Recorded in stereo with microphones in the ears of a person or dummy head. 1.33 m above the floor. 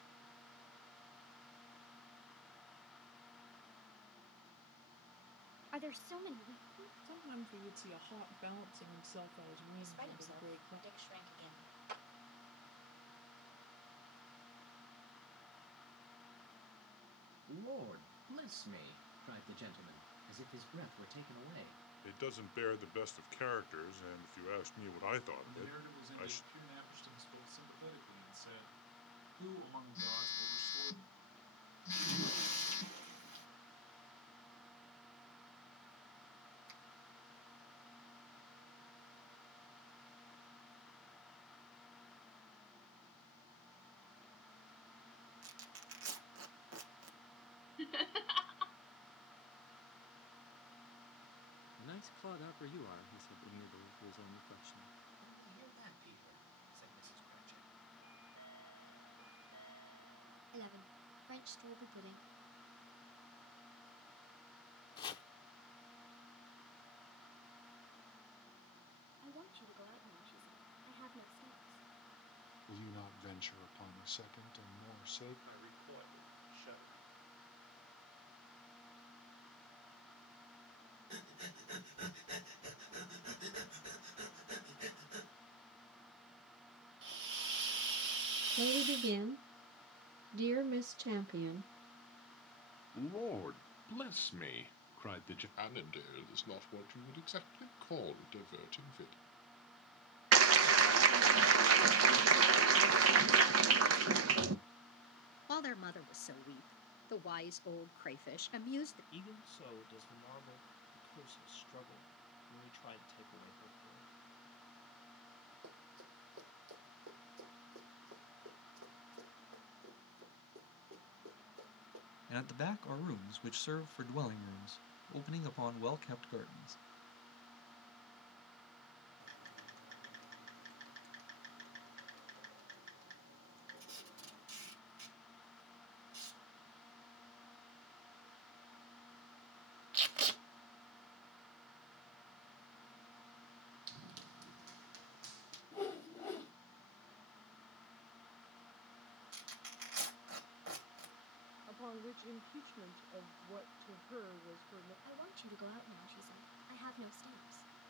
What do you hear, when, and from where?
5.7 s a woman speaking: 5° right (ahead or behind), 0.6 m; by 7.0 s 25° right (ahead or behind), 1.7 m
7.0 s a woman speaking: 50° right (ahead or behind), 2 m
9.8 s a woman speaking: 75° right (ahead or behind), 5 m
11.9 s a clap: 45° right (ahead or behind), 1.5 m
17.5 s a man speaking: 75° right (ahead or behind), 1.5 m
22.0 s a man speaking: 70° left (ahead or behind), 0.6 m
25.4 s a man speaking: 85° right, 6.5 m
29.9 s a phone buzzing: 15° left (ahead or behind), 0.6 m
31.9 s a splash: 75° right (ahead or behind), 7 m
36.7 s a finger snap: 80° right, 6.5 m
45.4 s tearing paper: 75° right (ahead or behind), 1.3 m
47.8 s laughter: centre (ahead or behind), 1.2 m
51.8 s a man speaking: 55° left (ahead or behind), 0.5 m
55.2 s a man speaking: 85° right, 5 m
58.0 s a chime: 75° right (ahead or behind), 4.5 m
60.5 s a woman speaking: 80° right, 1.7 m
65.0 s chopping: 25° left (ahead or behind), 0.7 m
69.2 s a woman speaking: 30° right (ahead or behind), 2 m
72.7 s a man speaking: 25° left (ahead or behind), 0.7 m
75.5 s a man speaking: 80° right, 3 m
81.1 s breathing: 35° right (ahead or behind), 2.5 m
87.0 s a hiss: 65° right (ahead or behind), 1.6 m
88.6 s a woman speaking: 60° right (ahead or behind), 1.1 m
92.9 s a man speaking: 10° left (ahead or behind), 0.8 m
95.6 s a man speaking: 50° left (ahead or behind), 1.0 m
100.3 s a clap: 80° right, 1.0 m
105.5 s a woman speaking: 45° left (ahead or behind), 0.6 m
109.1 s a man speaking: 40° left (ahead or behind), 1.0 m
115.6 s running footsteps: 65° right (ahead or behind), 3.5 m; by 122.0 s 75° right (ahead or behind), 6.5 m
122.3 s a man speaking: 75° left (ahead or behind), 0.8 m
129.2 s typing on a keyboard: 80° right, 3.5 m
133.8 s tape being pulled: 80° right, 6.5 m
139.9 s tape being pulled: 35° right (ahead or behind), 1.4 m
143.9 s running footsteps: 65° right (ahead or behind), 3.5 m; by 145.6 s 75° right (ahead or behind), 5.5 m
145.7 s a whoosh: 15° left (ahead or behind), 1.4 m
149.3 s tearing paper: 75° right (ahead or behind), 5.5 m
151.7 s a woman speaking: 15° right (ahead or behind), 0.6 m
155.1 s a woman speaking: 85° right, 1.4 m